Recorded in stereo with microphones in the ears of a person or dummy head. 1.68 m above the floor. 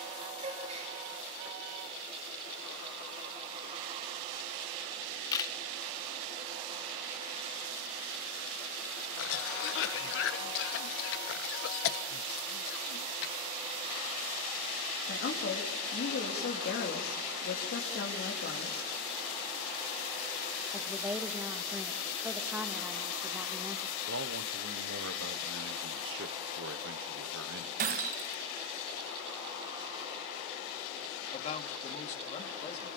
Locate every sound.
0.4 s a gasp: 35° right (ahead or behind), 5.5 m
5.3 s a camera shutter: 20° left (ahead or behind), 1.6 m
9.2 s a cough: 70° left (ahead or behind), 1.2 m
15.1 s a woman speaking: 55° left (ahead or behind), 4 m
20.7 s a woman speaking: 10° right (ahead or behind), 1.8 m
24.1 s a man speaking: 65° right (ahead or behind), 1.4 m
27.8 s breaking glass: 45° right (ahead or behind), 1.1 m
31.3 s a man speaking: 40° left (ahead or behind), 3 m